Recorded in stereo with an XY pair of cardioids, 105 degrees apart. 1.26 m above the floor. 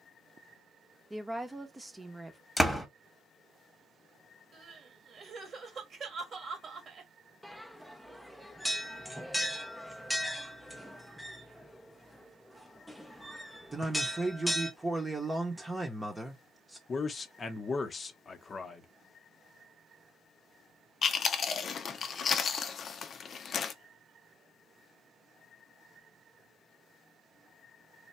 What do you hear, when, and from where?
1.1 s a woman speaking: 15° right, 0.9 m
2.6 s a door slam: straight ahead, 1.2 m
4.5 s crying: 45° right, 1.3 m
7.4 s a bell: straight ahead, 0.7 m
13.7 s a man speaking: 15° right, 1.0 m
16.9 s a man speaking: 35° left, 0.7 m
21.0 s chewing: 50° left, 0.6 m